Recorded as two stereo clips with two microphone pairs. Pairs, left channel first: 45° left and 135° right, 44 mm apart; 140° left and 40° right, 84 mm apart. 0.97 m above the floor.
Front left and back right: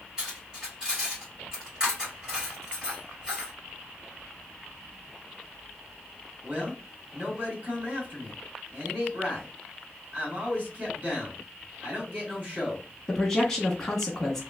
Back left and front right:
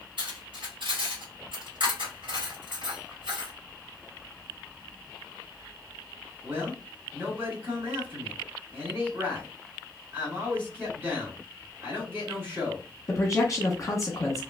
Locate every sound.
0.2 s cutlery clinking: 60° right, 1.6 m
6.4 s a man speaking: 95° right, 2 m
13.1 s a man speaking: 120° left, 0.9 m